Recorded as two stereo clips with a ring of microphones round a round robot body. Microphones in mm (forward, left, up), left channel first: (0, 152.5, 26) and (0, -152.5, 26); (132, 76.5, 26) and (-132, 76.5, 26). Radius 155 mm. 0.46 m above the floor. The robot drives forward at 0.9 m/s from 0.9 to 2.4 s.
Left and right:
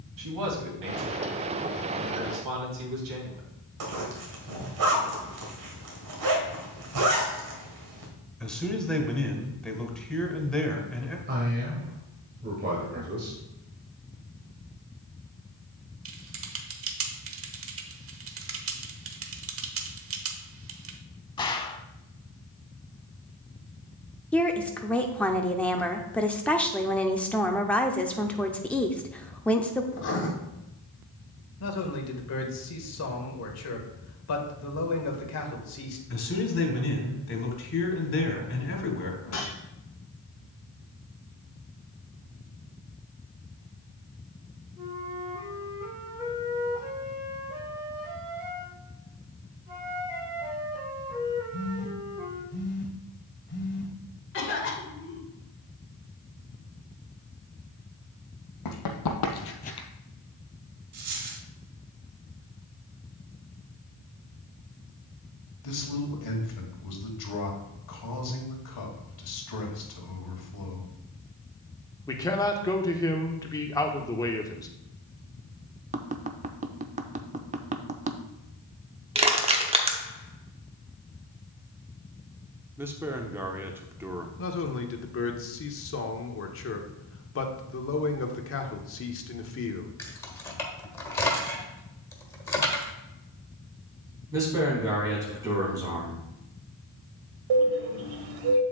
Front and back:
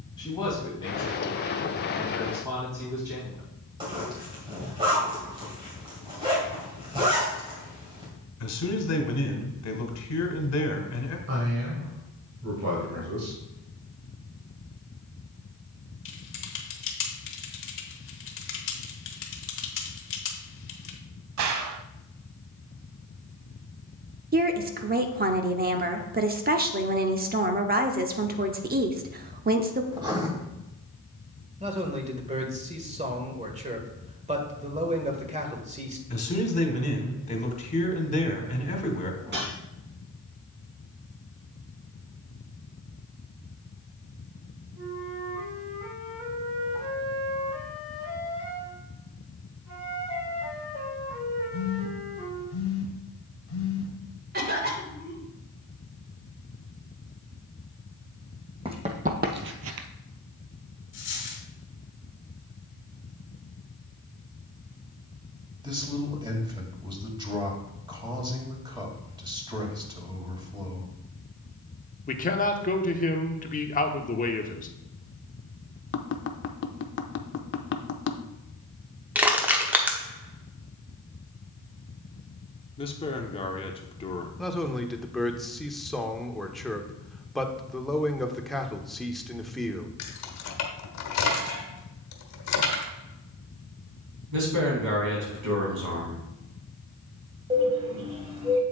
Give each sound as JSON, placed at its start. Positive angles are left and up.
{"t": 0.2, "sound": "a man speaking", "azimuth_deg": -75, "distance_m": 3.5}
{"t": 3.8, "sound": "a zipper", "azimuth_deg": -105, "distance_m": 2.0}
{"t": 8.4, "sound": "a man speaking", "azimuth_deg": 0, "distance_m": 1.6}
{"t": 11.3, "sound": "a man speaking", "azimuth_deg": -145, "distance_m": 2.0}
{"t": 16.1, "sound": "typing on a keyboard", "azimuth_deg": -45, "distance_m": 1.0}
{"t": 21.4, "sound": "a gunshot", "azimuth_deg": 165, "distance_m": 0.6}
{"t": 24.3, "sound": "a woman speaking", "azimuth_deg": 175, "distance_m": 0.8}
{"t": 29.9, "sound": "writing", "azimuth_deg": 115, "distance_m": 1.7}
{"t": 31.6, "sound": "a man speaking", "azimuth_deg": 120, "distance_m": 1.7}
{"t": 36.1, "sound": "a man speaking", "azimuth_deg": 55, "distance_m": 1.9}
{"t": 39.2, "sound": "a whoosh", "azimuth_deg": 135, "distance_m": 3.5}
{"t": 44.8, "sound": "a flute", "azimuth_deg": -170, "distance_m": 4.5}
{"t": 51.5, "sound": "a phone buzzing", "azimuth_deg": 35, "distance_m": 1.3}
{"t": 54.3, "sound": "a cough", "azimuth_deg": 135, "distance_m": 2.5}
{"t": 58.6, "sound": "running footsteps", "azimuth_deg": 110, "distance_m": 1.8}
{"t": 60.9, "sound": "a dropped coin", "azimuth_deg": -55, "distance_m": 3.0}
{"t": 65.6, "sound": "a man speaking", "azimuth_deg": 105, "distance_m": 2.5}
{"t": 72.1, "sound": "a man speaking", "azimuth_deg": 20, "distance_m": 0.9}
{"t": 75.9, "sound": "tapping", "azimuth_deg": -30, "distance_m": 0.5}
{"t": 79.2, "sound": "crushing", "azimuth_deg": -110, "distance_m": 0.9}
{"t": 82.8, "sound": "a man speaking", "azimuth_deg": -20, "distance_m": 0.9}
{"t": 84.4, "sound": "a man speaking", "azimuth_deg": 90, "distance_m": 1.1}
{"t": 90.0, "sound": "keys jangling", "azimuth_deg": 10, "distance_m": 1.3}
{"t": 94.3, "sound": "a man speaking", "azimuth_deg": -170, "distance_m": 4.0}
{"t": 97.5, "sound": "a bird", "azimuth_deg": -105, "distance_m": 0.8}